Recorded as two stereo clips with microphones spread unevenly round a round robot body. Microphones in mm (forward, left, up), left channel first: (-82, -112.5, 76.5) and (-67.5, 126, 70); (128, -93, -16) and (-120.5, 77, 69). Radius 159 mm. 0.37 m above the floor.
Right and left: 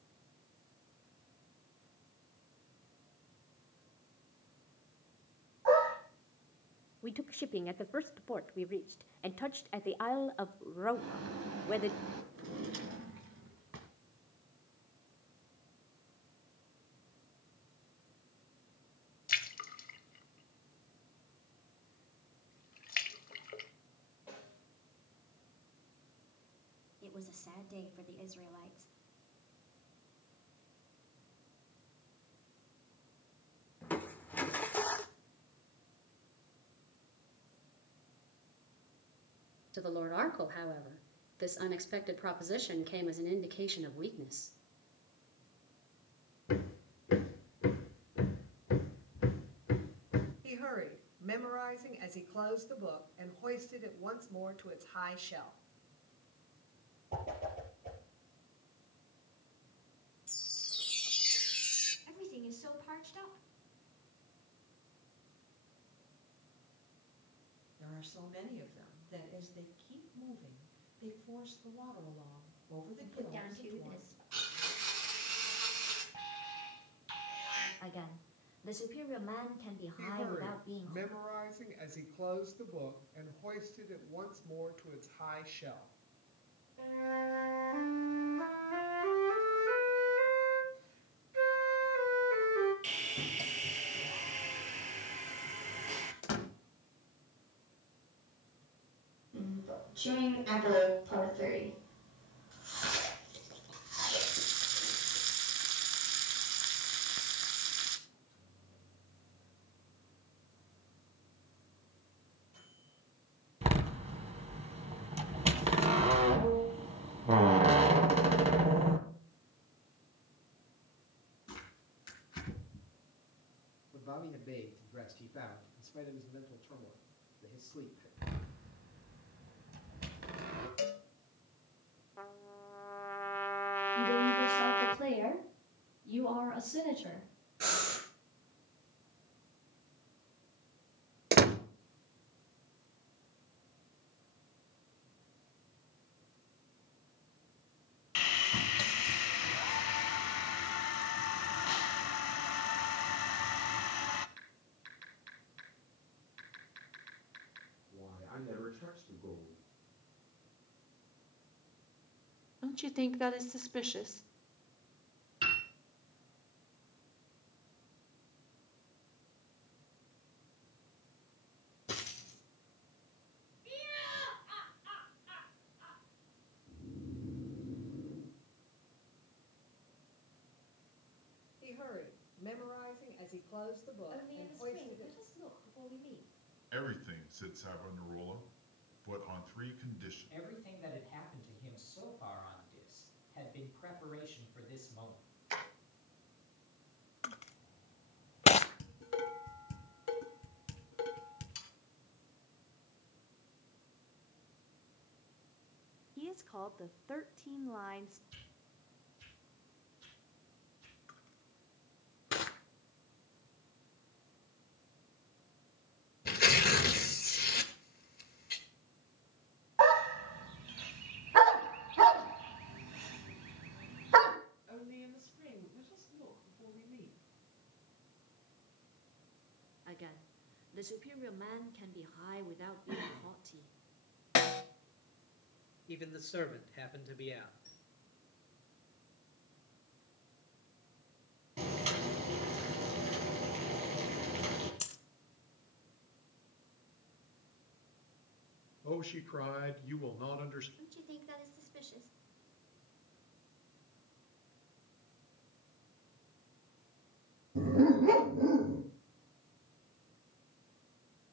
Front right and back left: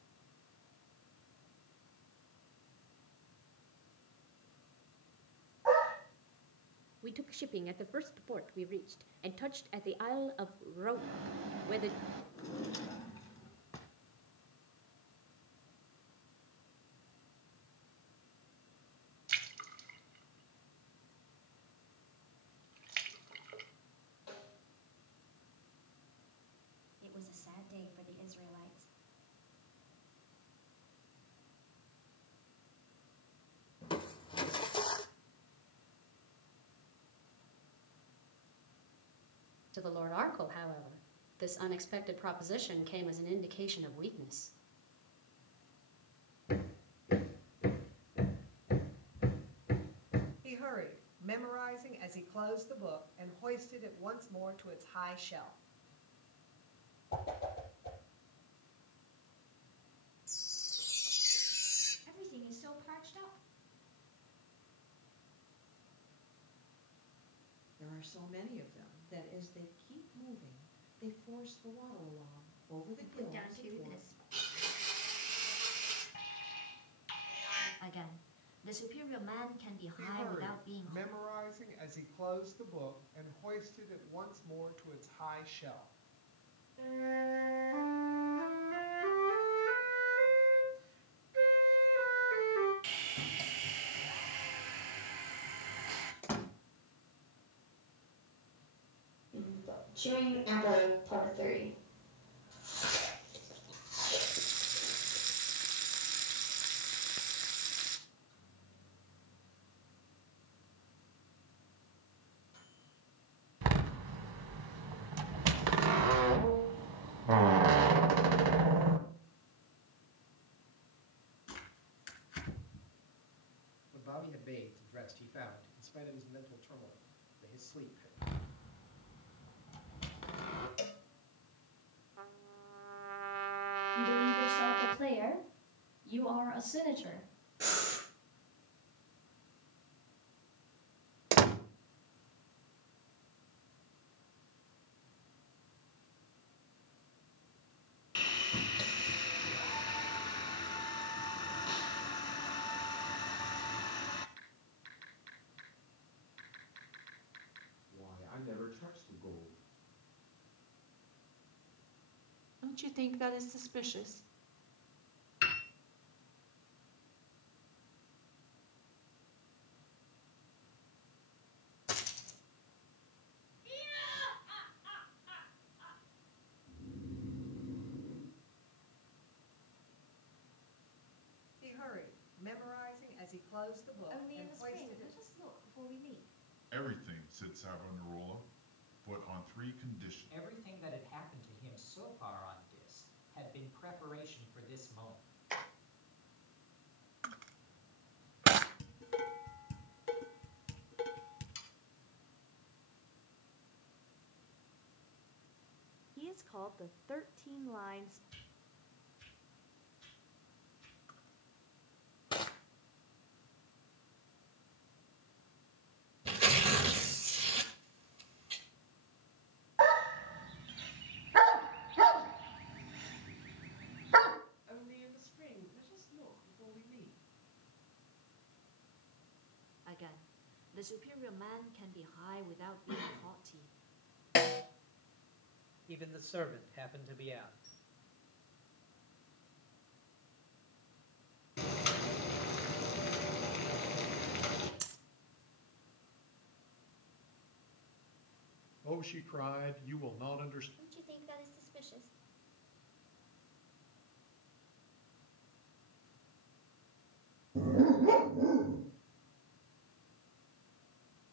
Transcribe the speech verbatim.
We took shipping at the first port we reached, and touched at the Isle of Rota, where the It was a sad day for the Israelites. To the Lord Arkell, however, this unexpected proposition came as an indication of weakness. He hurried, memorizing as he closed the book and hoisted it once more to its high shelf. Everything is so parched up. There are so many of them that as they keep moving, they force the water along over the hills down to this. Again, the superior man can be high hurried, without being memorizing as he closed the book and hoisted it once more to its high shelf. Chewing Apple Part thirty. When Bobby had bathed and dressed, he found, in spite of his mental turmoil, that his sleep had... You believe yourself a player? You are a senator. Why, I never touched the gold. Don't you think that is suspicious? He hurried, memorizing as he closed the book. Only and in the spring. It. Let us look before we meet. Everything, said Savonarola, but on three conditions. Everything that had happened to him so far on Dis had been preparation for this moment. He is called the thirteen lines. Only in the spring. Let us look before we meet. Again, the superior man can be high without being haughty. Even the servant happened to be out. Oh, she cried, you will not understand. Don't you think that is suspicious?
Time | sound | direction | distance
5.7 | a dog barking | 60° left | 9 m
7.0 | a woman speaking | 165° right | 0.9 m
10.9 | a bird | 90° left | 2.5 m
12.3 | a drawer | 40° left | 1.7 m
19.3 | a splash | 150° right | 0.8 m
24.3 | a snare drum | straight ahead | 5 m
27.0 | a woman speaking | 160° left | 2.5 m
33.8 | crushing | 15° right | 0.8 m
39.7 | a woman speaking | 115° left | 2.0 m
46.5 | hammering | 75° right | 0.9 m
50.4 | a woman speaking | 100° left | 2.5 m
57.1 | a whoosh | 25° left | 4 m
60.3 | a chime | 10° right | 0.9 m
62.1 | a woman speaking | 85° left | 4 m
67.8 | a woman speaking | 50° left | 5 m
73.0 | a woman speaking | 20° left | 3 m
74.3 | a blender | 75° left | 4 m
76.1 | an alarm | 15° left | 5 m
77.8 | a woman speaking | 15° right | 2.5 m
80.0 | a woman speaking | 130° left | 2.5 m
86.8 | a flute | 95° left | 3 m
92.8 | sawing | 150° left | 1.6 m
96.2 | a door slam | 115° right | 1.7 m
99.3 | chewing | 40° left | 6 m
104.2 | frying | 85° left | 0.9 m
108.1 | a microwave | 25° left | 9 m
113.6 | a door slam | 150° left | 2.0 m
121.5 | tearing paper | 20° right | 3 m
123.9 | a man speaking | 20° right | 4 m
128.2 | a door slam | 35° left | 1.9 m
130.8 | a cowbell | 75° right | 1.8 m
132.2 | a trumpet | 175° right | 0.8 m
133.9 | a woman speaking | 25° left | 7 m
137.6 | breathing | 65° left | 5 m
141.3 | a door slam | 130° left | 1.0 m
148.2 | sawing | 115° right | 0.6 m
154.4 | typing on a keyboard | 100° left | 5 m
157.9 | a man speaking | 15° left | 8 m
162.6 | a woman speaking | 170° left | 1.7 m
165.4 | a piano | 15° left | 2.0 m
171.9 | a dropped coin | 25° right | 2 m
173.7 | laughter | 25° left | 7.5 m
176.7 | snoring | 20° right | 3 m
181.6 | a woman speaking | 25° right | 2.5 m
184.1 | a woman speaking | 25° right | 3 m
186.7 | a man speaking | 90° left | 3.5 m
190.3 | a man speaking | 30° right | 3.5 m
195.5 | tapping | 60° left | 3.5 m
197.2 | crushing | 160° right | 0.5 m
198.8 | dishes clattering | 75° right | 1.8 m
201.6 | sawing | 80° right | 2.5 m
206.2 | a woman speaking | 10° left | 0.8 m
208.3 | a whoosh | 55° left | 7 m
211.1 | crushing | 90° right | 1.3 m
216.2 | tearing paper | 135° right | 1.9 m
219.8 | a dog barking | 85° left | 1.3 m
224.7 | a woman speaking | 25° left | 7 m
229.8 | a woman speaking | 95° left | 1.1 m
232.9 | a cough | 5° left | 3 m
234.3 | a snare drum | 95° right | 1.0 m
235.9 | a man speaking | 120° right | 1.9 m
237.6 | a squeak | 5° left | 4.5 m
241.6 | boiling | 20° left | 1.8 m
244.8 | a dropped coin | 155° right | 1.0 m
248.8 | a man speaking | 75° right | 1.9 m
250.8 | a woman speaking | 65° left | 1.8 m
257.6 | a dog barking | 70° left | 4 m